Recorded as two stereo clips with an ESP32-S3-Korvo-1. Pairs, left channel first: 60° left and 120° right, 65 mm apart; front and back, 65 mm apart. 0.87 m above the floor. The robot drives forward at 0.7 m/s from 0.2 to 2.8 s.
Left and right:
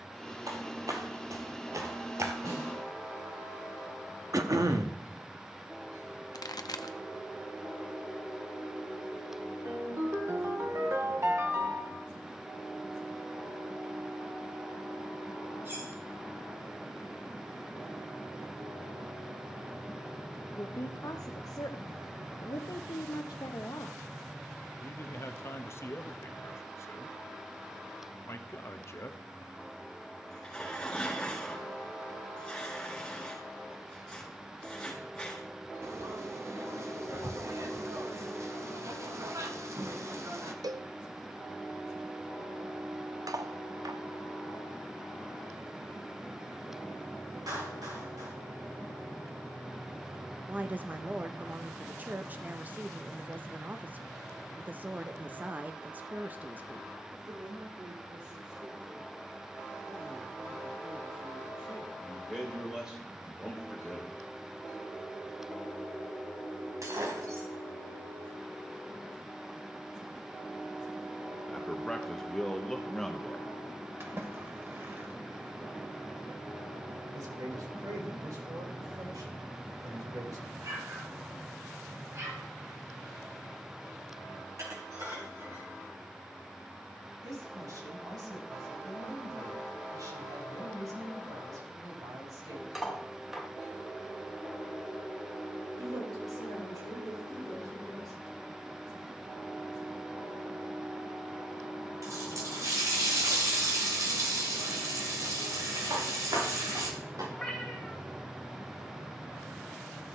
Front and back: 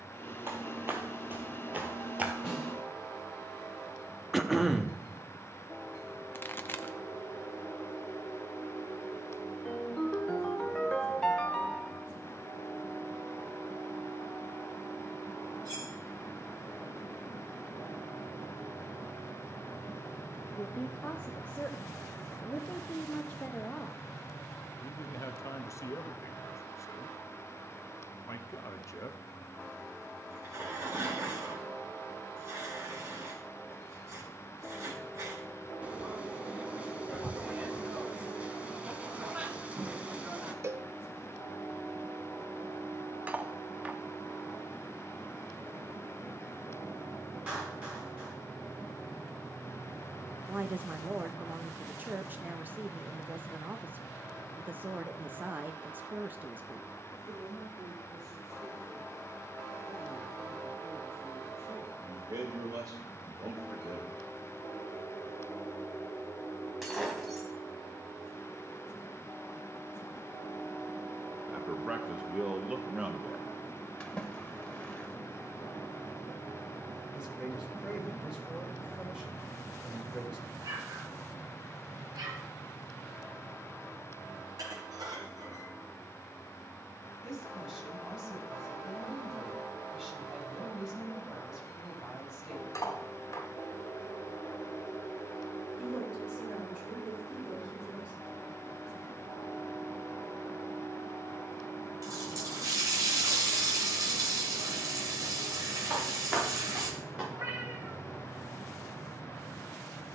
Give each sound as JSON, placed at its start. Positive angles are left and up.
{"t": 0.5, "sound": "footsteps", "azimuth_deg": -130, "distance_m": 1.7}
{"t": 2.4, "sound": "a snare drum", "azimuth_deg": -100, "distance_m": 5.0}
{"t": 4.3, "sound": "throat clearing", "azimuth_deg": -95, "distance_m": 0.8}
{"t": 6.3, "sound": "a pop", "azimuth_deg": 55, "distance_m": 0.6}
{"t": 9.7, "sound": "a ringtone", "azimuth_deg": -80, "distance_m": 1.3}
{"t": 15.7, "sound": "cutlery clinking", "azimuth_deg": -170, "distance_m": 4.5}
{"t": 20.4, "sound": "a woman speaking", "azimuth_deg": 65, "distance_m": 0.6}
{"t": 24.8, "sound": "a man speaking", "azimuth_deg": 25, "distance_m": 0.7}
{"t": 30.3, "sound": "tearing paper", "azimuth_deg": 140, "distance_m": 3.5}
{"t": 35.8, "sound": "frying", "azimuth_deg": -115, "distance_m": 1.1}
{"t": 40.6, "sound": "a cowbell", "azimuth_deg": -130, "distance_m": 0.5}
{"t": 43.3, "sound": "cutlery clinking", "azimuth_deg": -110, "distance_m": 0.5}
{"t": 47.5, "sound": "a clap", "azimuth_deg": -115, "distance_m": 7.0}
{"t": 50.5, "sound": "a woman speaking", "azimuth_deg": -150, "distance_m": 0.5}
{"t": 57.1, "sound": "a man speaking", "azimuth_deg": -145, "distance_m": 2.0}
{"t": 62.0, "sound": "a man speaking", "azimuth_deg": 160, "distance_m": 3.5}
{"t": 66.8, "sound": "breaking glass", "azimuth_deg": -95, "distance_m": 4.0}
{"t": 71.5, "sound": "a man speaking", "azimuth_deg": 135, "distance_m": 0.9}
{"t": 74.0, "sound": "a splash", "azimuth_deg": -75, "distance_m": 1.2}
{"t": 77.1, "sound": "a man speaking", "azimuth_deg": -100, "distance_m": 3.0}
{"t": 80.6, "sound": "an explosion", "azimuth_deg": -165, "distance_m": 3.0}
{"t": 84.5, "sound": "dishes clattering", "azimuth_deg": -160, "distance_m": 4.5}
{"t": 87.2, "sound": "a woman speaking", "azimuth_deg": -100, "distance_m": 5.0}
{"t": 92.8, "sound": "cutlery clinking", "azimuth_deg": -40, "distance_m": 1.5}
{"t": 95.8, "sound": "a woman speaking", "azimuth_deg": -110, "distance_m": 7.0}
{"t": 102.0, "sound": "a running tap", "azimuth_deg": -155, "distance_m": 2.5}
{"t": 105.9, "sound": "footsteps", "azimuth_deg": -115, "distance_m": 5.5}
{"t": 107.3, "sound": "a cat meowing", "azimuth_deg": 140, "distance_m": 3.0}